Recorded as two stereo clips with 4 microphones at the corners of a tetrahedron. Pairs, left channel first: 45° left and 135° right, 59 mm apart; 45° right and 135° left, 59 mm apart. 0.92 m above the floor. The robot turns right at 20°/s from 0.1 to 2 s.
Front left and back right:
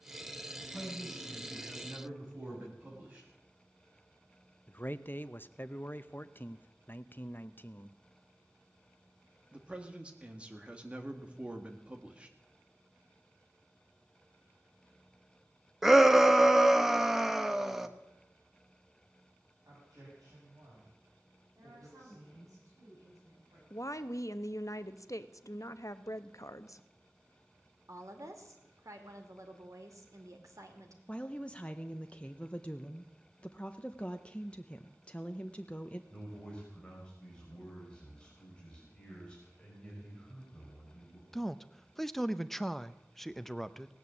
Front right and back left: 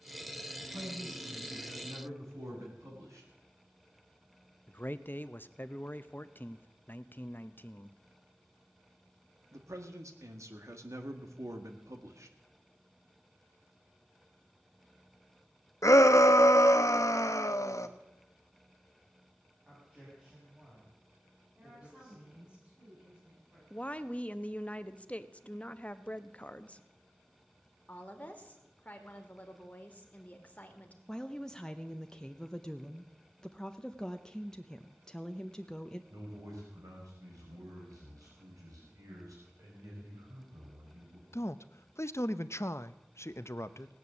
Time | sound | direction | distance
0.6 | a man speaking | 130° left | 6 m
4.7 | a man speaking | straight ahead | 0.7 m
9.5 | a man speaking | 155° left | 1.8 m
15.8 | a shout | 50° right | 1.1 m
19.6 | a man speaking | 160° right | 6.5 m
21.6 | a woman speaking | 160° right | 8.5 m
23.7 | a woman speaking | 20° left | 0.8 m
27.9 | a woman speaking | 110° right | 2.5 m
31.1 | a woman speaking | 10° left | 0.7 m
36.1 | a man speaking | 120° left | 5 m
41.3 | a man speaking | 40° right | 0.6 m